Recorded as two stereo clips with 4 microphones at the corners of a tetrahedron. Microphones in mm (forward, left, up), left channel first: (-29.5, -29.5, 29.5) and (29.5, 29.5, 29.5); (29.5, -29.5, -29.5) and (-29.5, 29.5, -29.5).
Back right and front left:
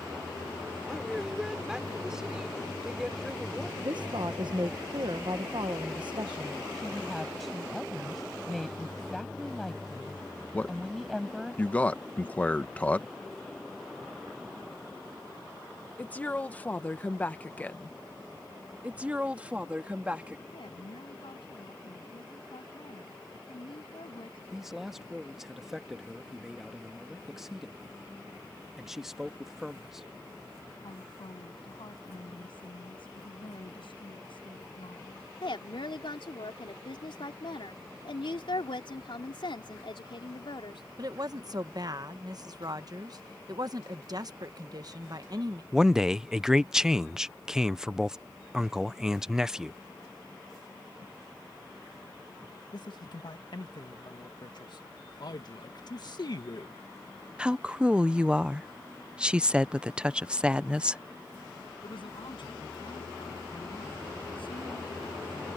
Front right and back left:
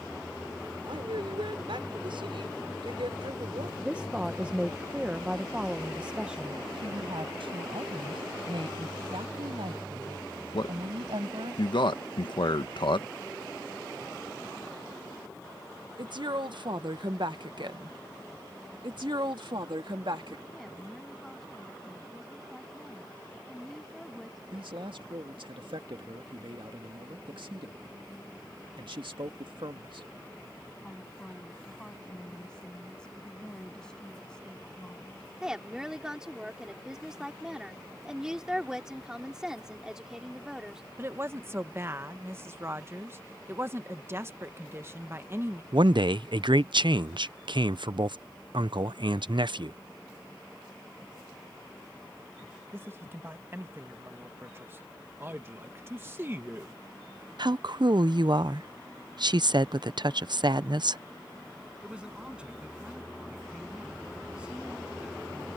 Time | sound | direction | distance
0.9 | a woman speaking | 130° left | ?
3.8 | a woman speaking | 60° left | ?
6.7 | a woman speaking | 135° left | ?
10.5 | a man speaking | 60° right | ?
16.0 | a woman speaking | 155° left | ?
18.8 | a woman speaking | 120° left | ?
20.5 | a woman speaking | 135° right | ?
24.5 | a man speaking | 130° left | ?
30.8 | a woman speaking | 125° right | ?
35.4 | a woman speaking | 145° right | ?
41.0 | a woman speaking | 75° left | ?
45.7 | a man speaking | 130° left | ?
52.7 | a man speaking | 165° right | ?
55.2 | a man speaking | 165° right | ?
57.4 | a woman speaking | 120° left | ?
61.8 | a man speaking | 145° right | ?